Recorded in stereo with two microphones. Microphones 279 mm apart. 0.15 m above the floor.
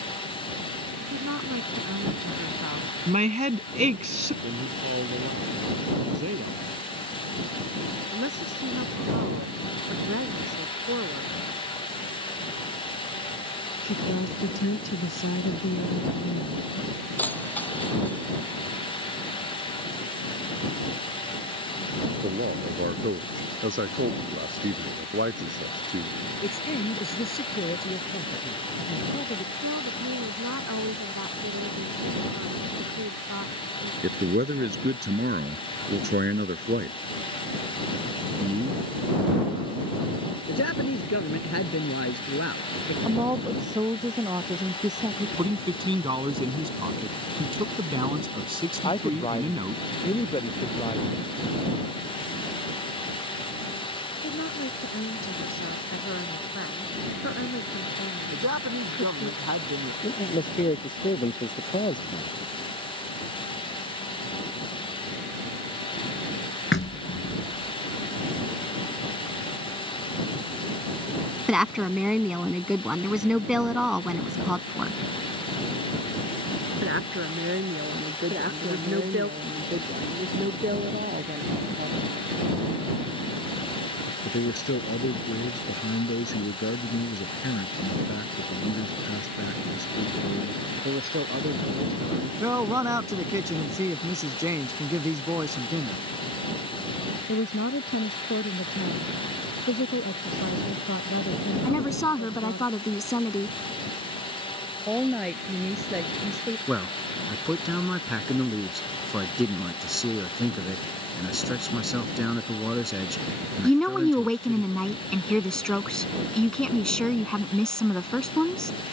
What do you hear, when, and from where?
1.0 s a woman speaking: 75° right (ahead or behind)
3.1 s a woman speaking: 25° right (ahead or behind)
4.4 s a man speaking: 60° right (ahead or behind)
8.1 s a woman speaking: 60° right (ahead or behind)
13.8 s a woman speaking: 65° left (ahead or behind)
17.2 s keys jangling: 5° left (ahead or behind)
22.2 s a man speaking: 45° right (ahead or behind)
26.4 s a man speaking: 35° left (ahead or behind)
29.5 s a woman speaking: 80° right
34.0 s a man speaking: 35° right (ahead or behind)
38.2 s a man speaking: 20° right (ahead or behind)
40.5 s a man speaking: 60° left (ahead or behind)
43.0 s a woman speaking: 15° right (ahead or behind)
45.4 s a man speaking: 20° right (ahead or behind)
48.8 s a man speaking: 20° left (ahead or behind)
54.2 s a woman speaking: 50° left (ahead or behind)
58.3 s a man speaking: 80° right
60.0 s a man speaking: 30° left (ahead or behind)
66.7 s knocking: 45° left (ahead or behind)
71.5 s a woman speaking: centre (ahead or behind)
76.8 s a woman speaking: 50° right (ahead or behind)
78.3 s a woman speaking: 35° right (ahead or behind)
84.2 s a man speaking: 60° left (ahead or behind)
90.8 s a man speaking: 50° right (ahead or behind)
92.4 s a man speaking: 10° right (ahead or behind)
97.3 s a woman speaking: 55° left (ahead or behind)
101.6 s a woman speaking: 10° left (ahead or behind)
104.9 s a woman speaking: centre (ahead or behind)
106.7 s a man speaking: centre (ahead or behind)
113.6 s a woman speaking: 5° left (ahead or behind)